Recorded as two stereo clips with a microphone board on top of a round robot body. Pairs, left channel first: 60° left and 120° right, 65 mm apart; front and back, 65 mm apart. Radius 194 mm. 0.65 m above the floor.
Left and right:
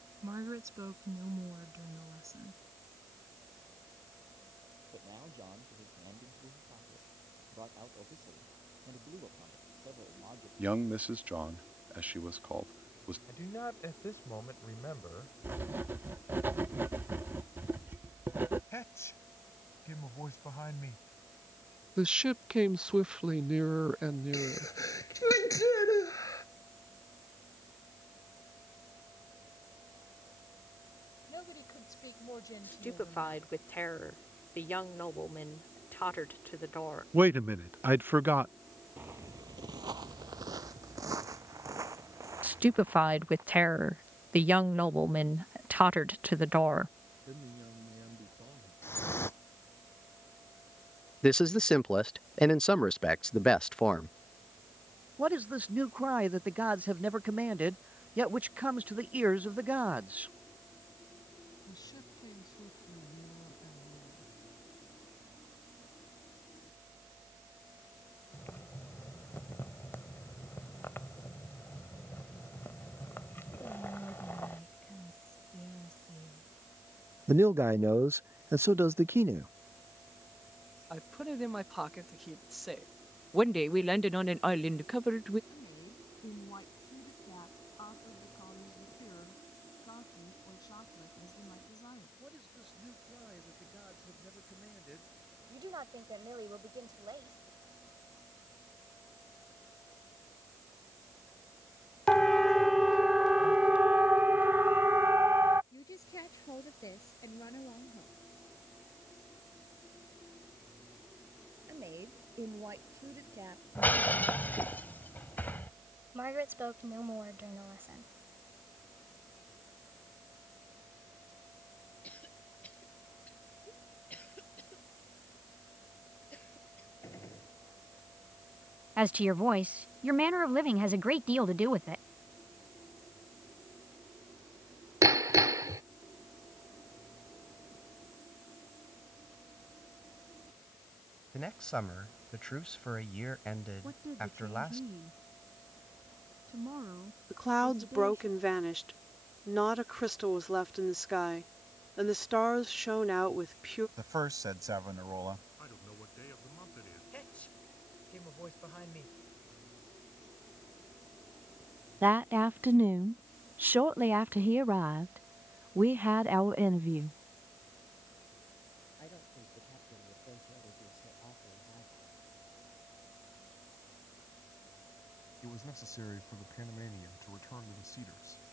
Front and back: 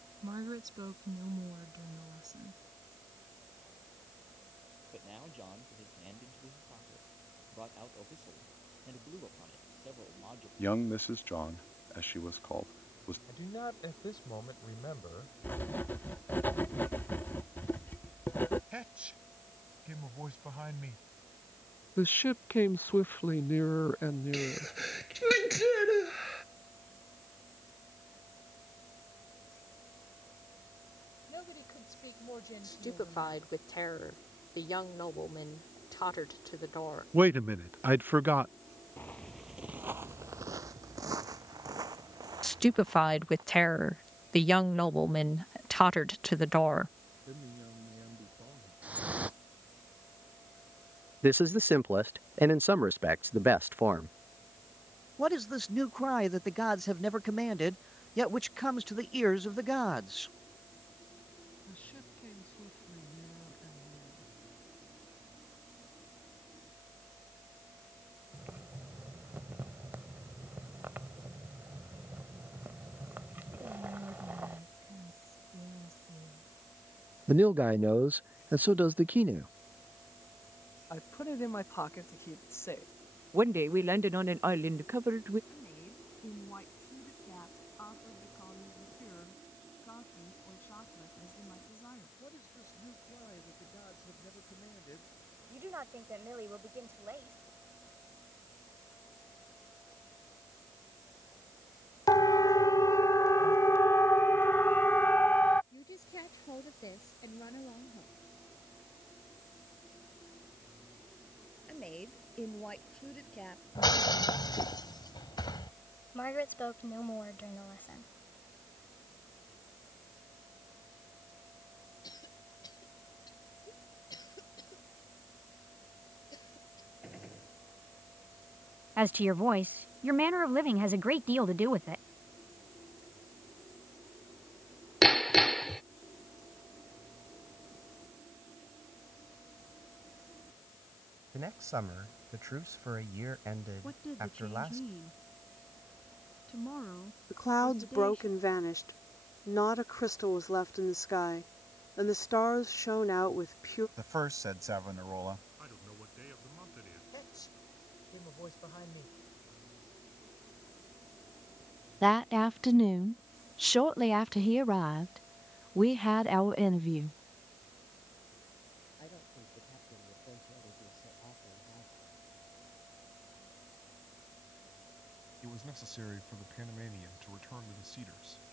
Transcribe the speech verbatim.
Margaret spoke no more during the lesson. But now John put his hand into his pocket, brought out a whistle, and blew upon it several modulations. Young Missus John, as she was called, was... I do not at this moment remember... Hetch! Came a voice behind me. The ship came swiftly nearer and nearer. Nobody could speak more genteel. Stupefied with terror, the young nobleman tottered to the door. Wait a minute, I'd forgotten. Stupefied with terror, the young nobleman tottered to the door. This is the simplest, and in some respects, the best form. What is this new cry that the gods have never commanded, yet which comes to the ears of the gods? The ship came swiftly nearer and nearer. The Nilgai knows, and so does the Kinu. I put it in my pocket to keep it safe. One day we landed on an island covered with in white fluted caps off of the colony of the fear, shocking or shockless as they might desire. What is this new cry that the gods have never commanded? You do not think that Millie will begin to lace? You just catch hold of this and run along home. A maid in white fluted cap. Margaret spoke no more during the lesson. As to your voice, your manner of living has a great deal to do with it. The next summer, the truce for a year ended what did after the last... Mean? Tomorrow, the clouds broke and vanished. Not a crystal was left in the sky, and the stars shone out with pure... The first, said Savonarola. I don't know what day of the month it is. Hetch! Came a voice behind me. That afternoon, shortly after he arrived, we had our interview. I don't think the captain was going to ever be so awfully happy. It was necessary for the Panamanian to return to the Cedars.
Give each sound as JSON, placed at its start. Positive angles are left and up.
{"t": 0.2, "sound": "a woman speaking", "azimuth_deg": -160}
{"t": 4.9, "sound": "a man speaking", "azimuth_deg": -95}
{"t": 10.6, "sound": "a man speaking", "azimuth_deg": -55}
{"t": 13.3, "sound": "a man speaking", "azimuth_deg": 10}
{"t": 15.4, "sound": "writing", "azimuth_deg": -60}
{"t": 18.7, "sound": "a man speaking", "azimuth_deg": 105}
{"t": 22.0, "sound": "a woman speaking", "azimuth_deg": -50}
{"t": 24.3, "sound": "a sneeze", "azimuth_deg": 90}
{"t": 31.3, "sound": "a woman speaking", "azimuth_deg": 30}
{"t": 32.6, "sound": "a woman speaking", "azimuth_deg": 0}
{"t": 37.1, "sound": "a man speaking", "azimuth_deg": -145}
{"t": 39.0, "sound": "footsteps", "azimuth_deg": -55}
{"t": 42.4, "sound": "a woman speaking", "azimuth_deg": -80}
{"t": 47.3, "sound": "a man speaking", "azimuth_deg": -150}
{"t": 48.8, "sound": "dripping", "azimuth_deg": 110}
{"t": 51.2, "sound": "a man speaking", "azimuth_deg": 135}
{"t": 55.2, "sound": "a man speaking", "azimuth_deg": -85}
{"t": 61.7, "sound": "a woman speaking", "azimuth_deg": 70}
{"t": 68.3, "sound": "boiling", "azimuth_deg": 115}
{"t": 73.6, "sound": "whispering", "azimuth_deg": 140}
{"t": 77.3, "sound": "a man speaking", "azimuth_deg": -130}
{"t": 80.9, "sound": "a man speaking", "azimuth_deg": -30}
{"t": 83.3, "sound": "a woman speaking", "azimuth_deg": 150}
{"t": 85.5, "sound": "a woman speaking", "azimuth_deg": 60}
{"t": 92.2, "sound": "a man speaking", "azimuth_deg": -35}
{"t": 95.5, "sound": "a woman speaking", "azimuth_deg": -125}
{"t": 102.1, "sound": "a siren", "azimuth_deg": -20}
{"t": 105.7, "sound": "a woman speaking", "azimuth_deg": 30}
{"t": 111.7, "sound": "a woman speaking", "azimuth_deg": -75}
{"t": 113.8, "sound": "breaking glass", "azimuth_deg": -5}
{"t": 116.1, "sound": "a woman speaking", "azimuth_deg": -60}
{"t": 122.0, "sound": "a cough", "azimuth_deg": -10}
{"t": 127.0, "sound": "a gunshot", "azimuth_deg": 100}
{"t": 129.0, "sound": "a woman speaking", "azimuth_deg": -165}
{"t": 135.0, "sound": "hammering", "azimuth_deg": -85}
{"t": 141.3, "sound": "a man speaking", "azimuth_deg": 140}
{"t": 143.8, "sound": "a woman speaking", "azimuth_deg": -75}
{"t": 147.3, "sound": "a woman speaking", "azimuth_deg": -35}
{"t": 154.0, "sound": "a man speaking", "azimuth_deg": -145}
{"t": 155.6, "sound": "a man speaking", "azimuth_deg": 110}
{"t": 157.1, "sound": "a man speaking", "azimuth_deg": -10}
{"t": 162.0, "sound": "a woman speaking", "azimuth_deg": -85}
{"t": 169.0, "sound": "a woman speaking", "azimuth_deg": 20}
{"t": 175.4, "sound": "a man speaking", "azimuth_deg": 95}